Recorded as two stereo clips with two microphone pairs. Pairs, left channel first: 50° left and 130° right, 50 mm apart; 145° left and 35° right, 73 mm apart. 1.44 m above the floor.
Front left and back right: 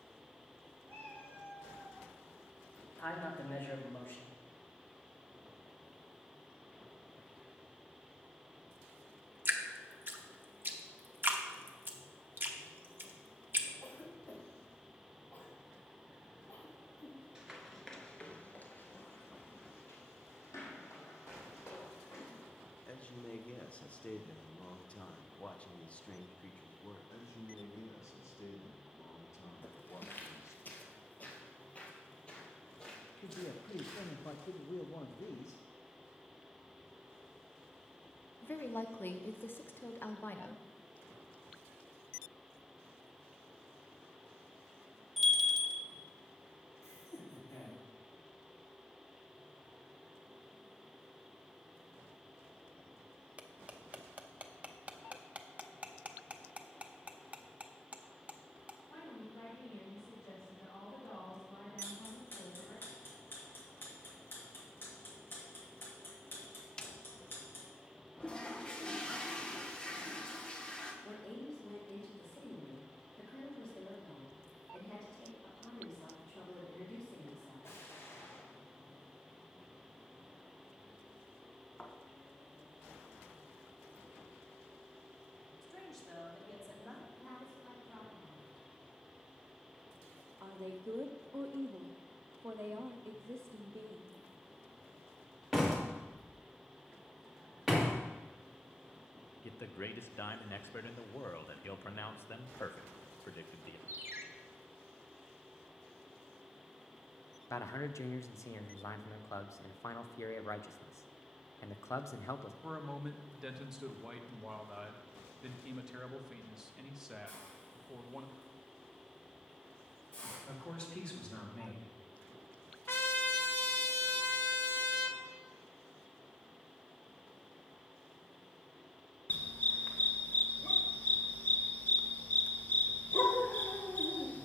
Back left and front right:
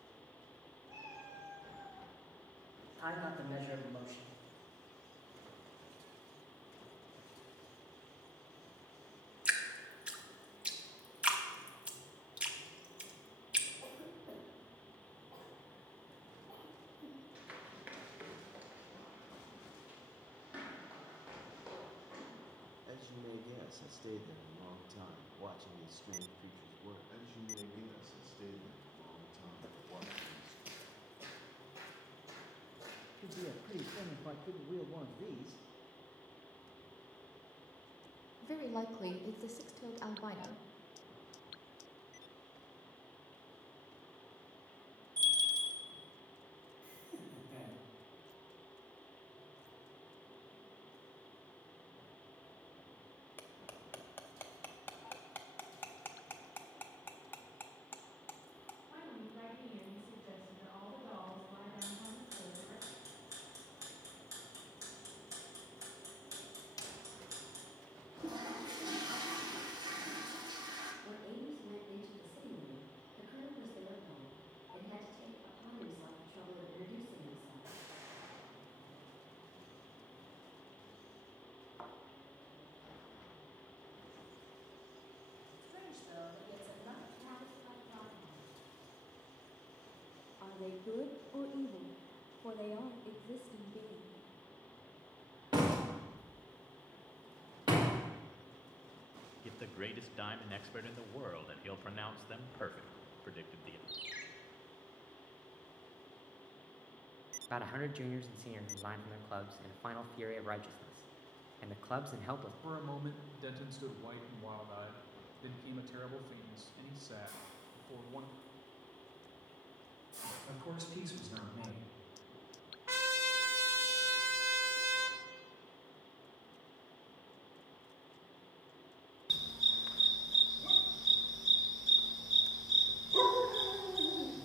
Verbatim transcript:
I'm not the measure of emotion. As you may guess, I stayed there a long time, watching these strange creatures work. As you may guess, I stayed there a long time, watching these. Could be a pretty thing if I couldn't wield one of these. Very likely, it's the six-toed albino. Are they good or evil? For they are existing beings. Get the greatest diamond expert in the world and he'll pronounce them perfect, predicted Theo. About a hundred juniors and seniors in line from their clubs in a final fury of righteousness, and the clubs in helpless. For a moment, Denton stood white and wild-eyed. Then came a terrible faintness, and he sat before one. Of course, peace was not made.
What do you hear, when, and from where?
0.9 s a cat meowing: 5° left, 3 m; by 2.0 s 25° left, 2.5 m
3.0 s a man speaking: 5° left, 2.5 m
9.4 s dripping: 100° right, 0.9 m
13.8 s a cough: straight ahead, 2.5 m
17.4 s running footsteps: 75° right, 1.5 m; by 22.4 s 40° left, 5.5 m
22.9 s a man speaking: 10° right, 0.8 m
27.1 s a man speaking: 45° left, 1.6 m
29.6 s footsteps: 50° left, 1.9 m; by 34.1 s 30° right, 3 m
33.2 s a man speaking: 45° left, 0.6 m
38.4 s a woman speaking: 100° left, 0.8 m
45.2 s a bell: 35° right, 1.0 m
46.8 s laughter: 40° left, 3.5 m
53.4 s cutlery clinking: 170° right, 0.7 m
58.9 s a woman speaking: 30° left, 3.5 m
61.8 s ticking: 10° left, 2.5 m
66.8 s a snare drum: 125° left, 0.7 m
68.2 s a toilet flushing: 20° right, 1.2 m
71.0 s a woman speaking: 15° right, 2.5 m
77.6 s an explosion: 15° left, 1.6 m
81.8 s a thud: 30° left, 1.5 m
85.6 s a woman speaking: 35° right, 2.5 m
87.1 s a woman speaking: 30° right, 3.5 m
90.4 s a woman speaking: 160° right, 0.6 m
95.5 s a door slam: 40° right, 2 m
99.4 s a man speaking: 75° left, 0.6 m
103.9 s a ringtone: 105° right, 0.8 m
107.5 s a man speaking: 40° left, 0.6 m
112.6 s a man speaking: 50° right, 0.9 m
117.3 s a hiss: 10° right, 4 m
120.5 s a man speaking: 15° right, 2 m
122.9 s a trumpet: 20° left, 0.9 m
129.3 s a dog barking: 45° left, 1.4 m